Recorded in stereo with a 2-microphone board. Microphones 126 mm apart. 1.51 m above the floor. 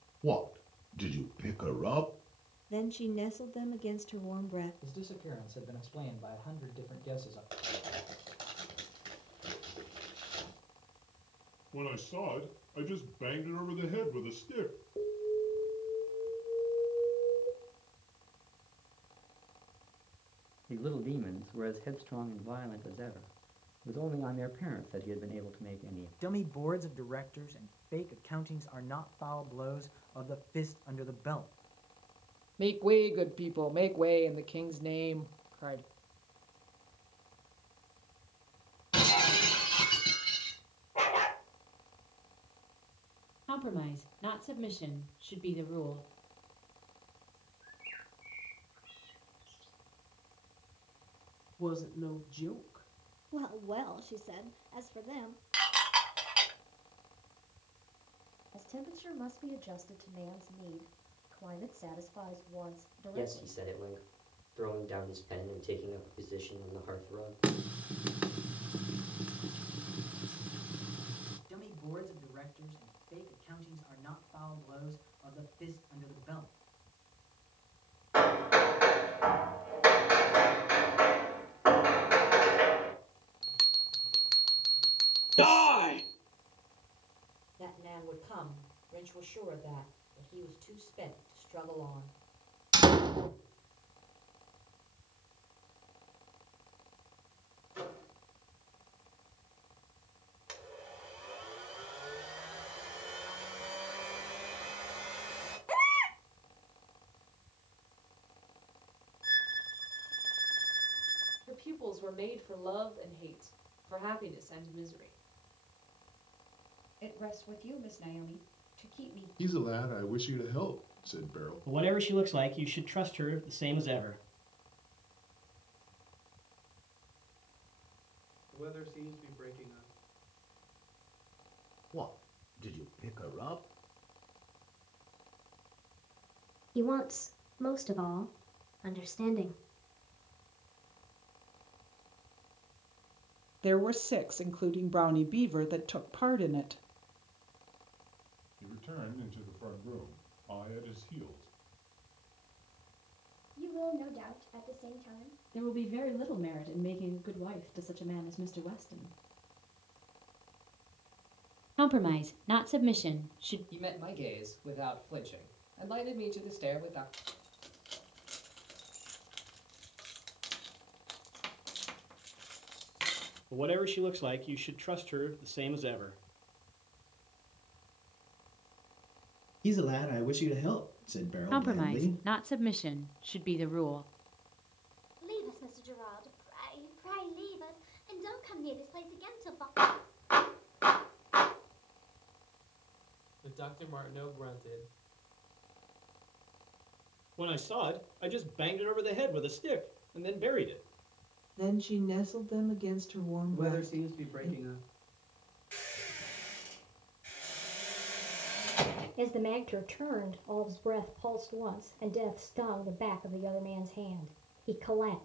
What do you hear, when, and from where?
0.2 s a man speaking: 10° right (ahead or behind), 1.0 m
2.7 s a woman speaking: 65° left (ahead or behind), 0.9 m
4.8 s a man speaking: 40° left (ahead or behind), 1.3 m
7.5 s tearing paper: 40° right (ahead or behind), 2.5 m
11.7 s a man speaking: 75° left (ahead or behind), 1.3 m
15.0 s an alarm: 30° left (ahead or behind), 2.5 m
20.7 s a man speaking: 10° right (ahead or behind), 1.1 m
26.2 s a man speaking: 20° left (ahead or behind), 0.8 m
32.6 s a woman speaking: 45° right (ahead or behind), 0.6 m
38.9 s breaking glass: 40° left (ahead or behind), 3 m
41.0 s a dog barking: 65° left (ahead or behind), 2.5 m
43.5 s a woman speaking: 50° left (ahead or behind), 1.6 m
47.6 s a bird: 30° right (ahead or behind), 4.5 m
51.6 s a woman speaking: 35° left (ahead or behind), 1.8 m
53.3 s a woman speaking: 55° right (ahead or behind), 0.6 m
55.5 s dishes clattering: 10° right (ahead or behind), 1.7 m
58.5 s a woman speaking: 20° right (ahead or behind), 2.0 m
63.1 s a man speaking: 35° right (ahead or behind), 4 m
67.4 s a running tap: 10° right (ahead or behind), 0.7 m
71.5 s a man speaking: centre (ahead or behind), 3 m
78.1 s hammering: 15° right (ahead or behind), 4.5 m
83.4 s a bell: 5° right (ahead or behind), 1.1 m
85.4 s a shout: 60° left (ahead or behind), 0.9 m
87.6 s a woman speaking: 50° right (ahead or behind), 4.5 m
92.7 s a door slam: 35° right (ahead or behind), 0.7 m
97.7 s a microwave: 15° right (ahead or behind), 4 m
100.5 s a blender: 5° right (ahead or behind), 2.5 m
105.7 s a baby crying: 10° left (ahead or behind), 0.9 m
109.2 s a violin: 25° left (ahead or behind), 1.0 m
111.5 s a woman speaking: 35° right (ahead or behind), 2.5 m
117.0 s a woman speaking: 70° left (ahead or behind), 3 m
119.4 s a man speaking: 40° left (ahead or behind), 1.2 m
121.7 s a man speaking: 75° right (ahead or behind), 1.4 m
128.5 s a man speaking: 10° right (ahead or behind), 4 m
131.9 s a man speaking: 15° left (ahead or behind), 0.8 m
136.8 s a woman speaking: 5° left (ahead or behind), 1.8 m
143.6 s a woman speaking: 50° right (ahead or behind), 0.7 m
148.6 s a man speaking: 55° right (ahead or behind), 2 m
153.6 s a woman speaking: 30° right (ahead or behind), 3 m
155.5 s a woman speaking: 80° left, 1.6 m
161.8 s a woman speaking: 55° right (ahead or behind), 0.8 m
163.7 s a man speaking: 55° right (ahead or behind), 2 m
167.1 s keys jangling: centre (ahead or behind), 0.6 m
173.5 s a man speaking: 60° right (ahead or behind), 0.8 m
179.6 s a man speaking: 80° left, 1.4 m
181.5 s a woman speaking: 10° left (ahead or behind), 0.5 m
185.2 s a woman speaking: 35° left (ahead or behind), 1.5 m
189.8 s a clap: 15° left (ahead or behind), 1.7 m
193.4 s a man speaking: 50° left (ahead or behind), 1.8 m
197.4 s a man speaking: 60° right (ahead or behind), 1.1 m
201.6 s a woman speaking: 45° right (ahead or behind), 1.6 m
203.5 s a man speaking: 20° right (ahead or behind), 3 m
205.7 s a squeak: 15° left (ahead or behind), 2.5 m
209.2 s a woman speaking: 75° right (ahead or behind), 0.8 m